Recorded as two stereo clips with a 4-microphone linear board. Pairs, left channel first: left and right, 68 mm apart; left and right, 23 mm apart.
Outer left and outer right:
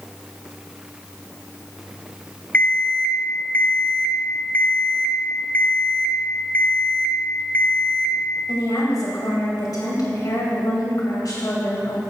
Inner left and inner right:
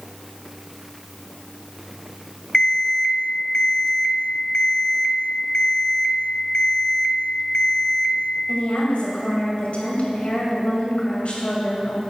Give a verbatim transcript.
In the app is a corner of the tent, a pair of woven carved short of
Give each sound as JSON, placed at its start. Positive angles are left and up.
{"t": 2.5, "sound": "an alarm clock", "side_deg": 25, "distance_m": 0.6}
{"t": 8.5, "sound": "a woman speaking", "side_deg": 60, "distance_m": 2.5}